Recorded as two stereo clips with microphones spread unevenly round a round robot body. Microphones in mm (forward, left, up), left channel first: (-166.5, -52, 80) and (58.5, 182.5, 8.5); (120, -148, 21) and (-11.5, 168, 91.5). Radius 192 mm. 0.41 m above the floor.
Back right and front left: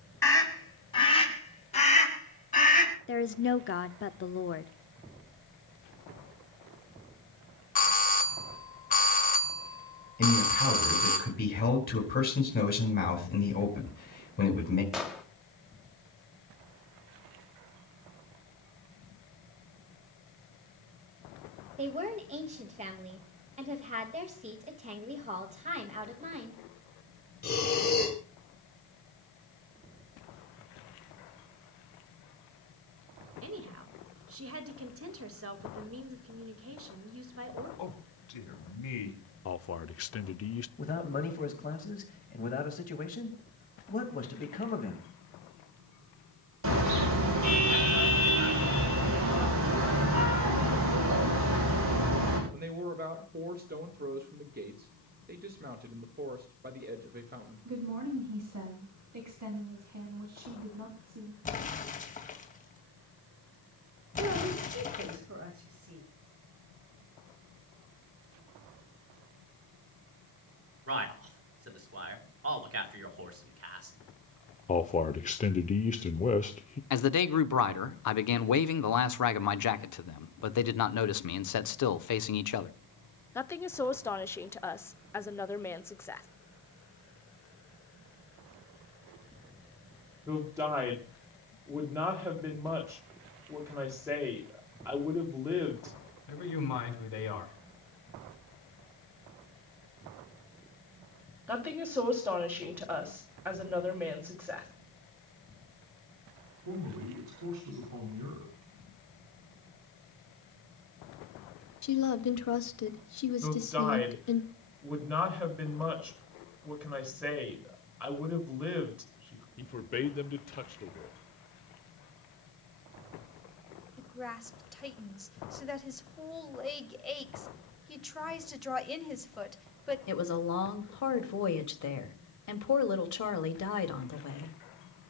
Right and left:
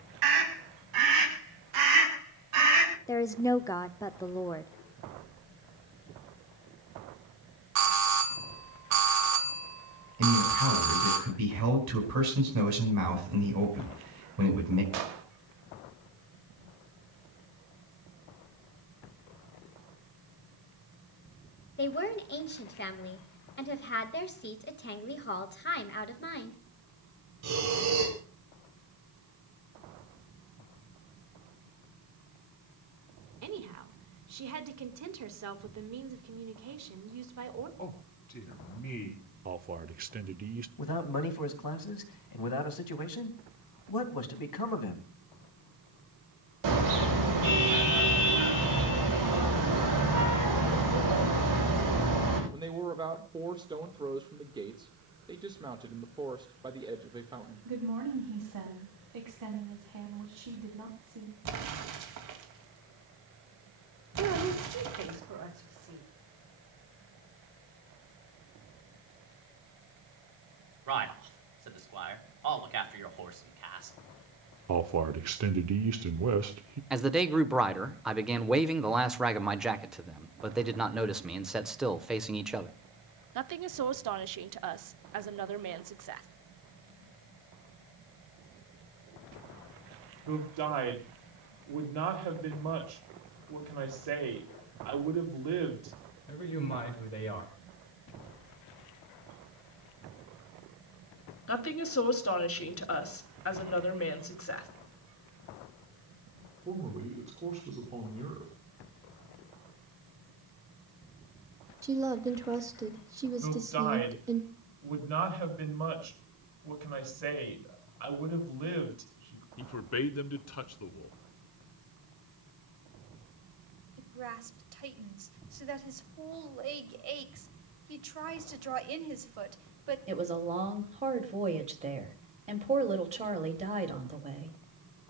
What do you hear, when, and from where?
0.2 s a scream: 140° left, 4 m; by 2.9 s 160° left, 6.5 m
3.1 s a woman speaking: 100° right, 0.8 m
7.8 s a doorbell: 155° left, 2.5 m
10.2 s a man speaking: 160° left, 5 m
14.9 s an explosion: 130° left, 3 m
21.8 s a woman speaking: 15° right, 2 m
27.4 s breathing: 160° left, 6 m
33.4 s a woman speaking: 70° left, 2 m
37.8 s a man speaking: 130° right, 4 m
39.5 s a man speaking: straight behind, 0.9 m
40.8 s a man speaking: 60° right, 2.5 m
46.6 s a car horn: 80° left, 9.5 m
52.5 s a man speaking: 25° left, 1.7 m
57.6 s a woman speaking: 80° left, 3.5 m
61.4 s an explosion: 155° left, 3 m
64.2 s a woman speaking: 80° left, 2.5 m
70.9 s a man speaking: 80° left, 3.5 m
74.7 s a man speaking: 150° left, 1.1 m
76.9 s a man speaking: 145° right, 1.2 m
83.3 s a woman speaking: 135° left, 1.1 m
90.3 s a man speaking: 120° left, 3 m
96.3 s a man speaking: 140° right, 5 m
101.5 s a woman speaking: 30° right, 2.5 m
106.7 s a man speaking: 40° left, 5 m
111.8 s a woman speaking: 155° right, 1.8 m
113.4 s a man speaking: 130° left, 6.5 m
119.6 s a man speaking: 65° right, 1.2 m
124.0 s a woman speaking: 130° left, 2 m
130.1 s a woman speaking: 170° right, 2.5 m